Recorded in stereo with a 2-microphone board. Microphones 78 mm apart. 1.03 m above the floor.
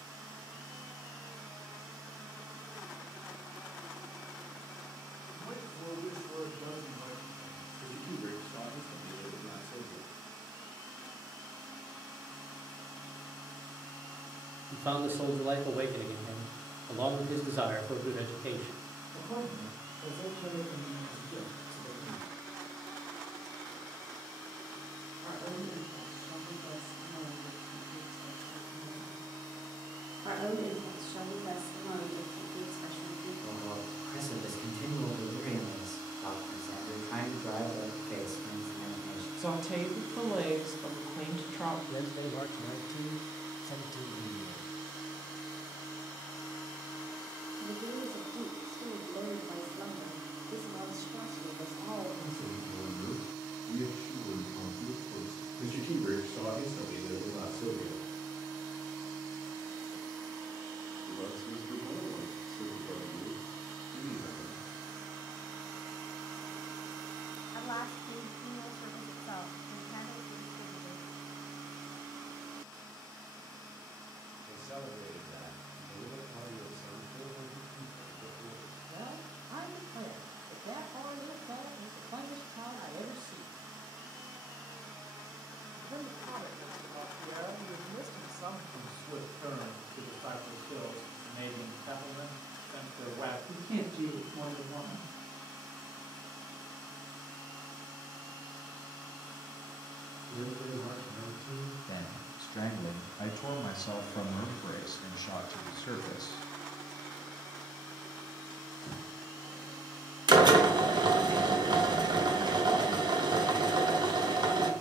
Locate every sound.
5.3 s a man speaking: 10° right (ahead or behind), 1.6 m; by 7.7 s 70° right (ahead or behind), 2 m
7.8 s a man speaking: 30° left (ahead or behind), 1.2 m
14.7 s a man speaking: 25° right (ahead or behind), 0.7 m
19.1 s a man speaking: 25° left (ahead or behind), 1.2 m
25.2 s a woman speaking: 40° right (ahead or behind), 1.6 m
30.2 s a woman speaking: 70° right (ahead or behind), 1.7 m
33.4 s a man speaking: 5° left (ahead or behind), 1.4 m
39.4 s a woman speaking: 5° right (ahead or behind), 0.9 m
41.9 s a man speaking: 45° left (ahead or behind), 0.5 m
47.6 s a woman speaking: 45° right (ahead or behind), 1.0 m
52.2 s a man speaking: 70° right (ahead or behind), 2.0 m
55.6 s a man speaking: 40° right (ahead or behind), 1.2 m
61.1 s a man speaking: 5° left (ahead or behind), 1.0 m
67.5 s a woman speaking: 50° left (ahead or behind), 0.6 m
74.5 s a man speaking: 35° right (ahead or behind), 2.5 m
78.9 s a man speaking: 65° right (ahead or behind), 0.9 m
85.8 s a woman speaking: 55° right (ahead or behind), 0.6 m
88.7 s a man speaking: 60° right (ahead or behind), 1.3 m
93.5 s a woman speaking: 65° right (ahead or behind), 1.1 m
100.3 s a man speaking: 80° right, 2.5 m
101.9 s a man speaking: 55° left (ahead or behind), 0.7 m
108.5 s a drawer: 80° right, 1.6 m
110.3 s a drill: 70° right (ahead or behind), 0.6 m